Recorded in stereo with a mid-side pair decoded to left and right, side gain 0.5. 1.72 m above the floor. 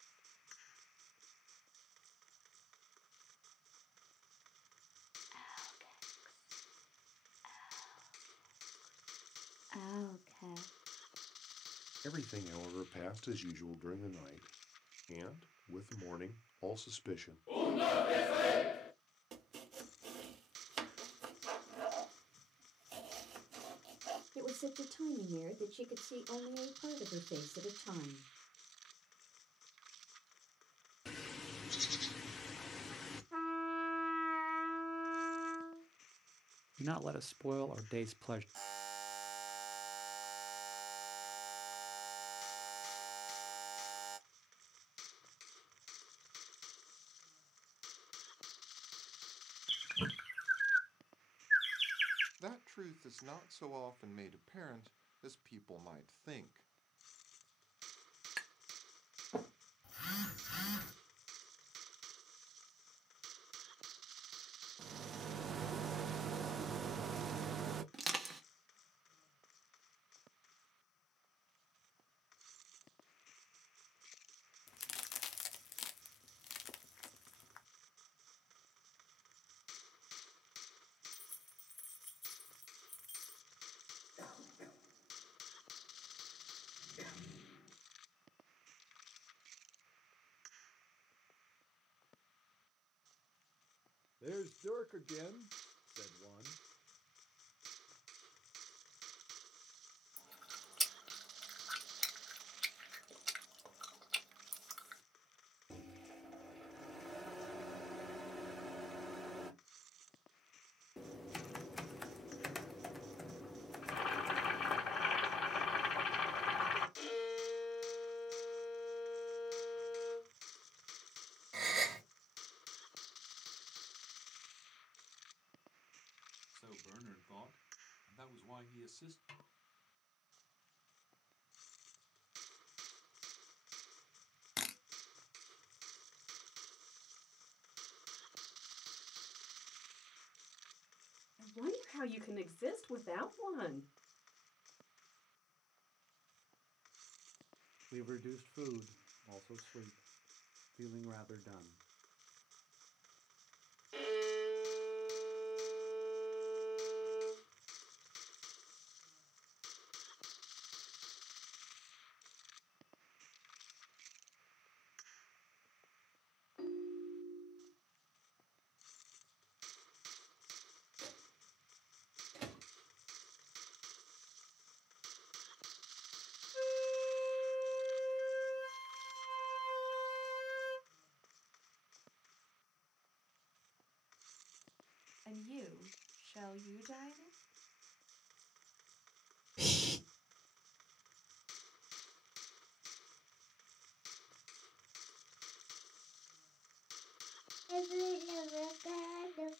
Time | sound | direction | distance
5.3 | whispering | 45° left | 0.5 m
12.0 | a man speaking | 35° left | 0.7 m
17.5 | a shout | 60° left | 0.6 m
19.3 | chopping | 50° right | 0.8 m
24.4 | a woman speaking | 45° right | 1.3 m
31.1 | a bird | 40° left | 0.8 m
33.3 | a trumpet | 5° right | 0.9 m
36.8 | a man speaking | 10° right | 0.5 m
38.5 | a buzzer | 45° right | 0.6 m
49.7 | a bird | 5° right | 0.7 m
52.4 | a man speaking | 45° right | 0.7 m
58.4 | tapping | 10° right | 1.1 m
59.8 | a phone buzzing | 45° left | 1.9 m
64.8 | a rattle | 40° right | 0.5 m
67.9 | crushing | 20° right | 1.3 m
74.7 | a crack | 60° left | 0.5 m
81.1 | keys jangling | 30° left | 1.8 m
84.2 | a cough | 65° left | 1.5 m
94.2 | a man speaking | 10° right | 0.7 m
100.2 | chewing | 5° right | 1.6 m
105.7 | a microwave | 5° right | 1.5 m
111.0 | typing on a keyboard | 20° left | 0.6 m
113.8 | boiling | 55° left | 1.9 m
117.0 | a violin | 45° left | 0.7 m
121.5 | a gasp | 35° right | 1.6 m
126.5 | a man speaking | 5° left | 1.7 m
129.3 | a snare drum | 45° left | 1.2 m
134.6 | a camera shutter | 40° left | 0.6 m
141.4 | a woman speaking | 25° left | 1.3 m
147.9 | a man speaking | 65° right | 0.5 m
153.9 | a violin | 20° right | 1.1 m
166.6 | a ringtone | 40° left | 1.9 m
171.0 | a microwave | 55° right | 0.9 m
176.5 | a flute | 45° left | 1.8 m
185.2 | a woman speaking | 5° right | 1.7 m
189.6 | breathing | 5° right | 1.5 m
197.7 | singing | 15° left | 1.3 m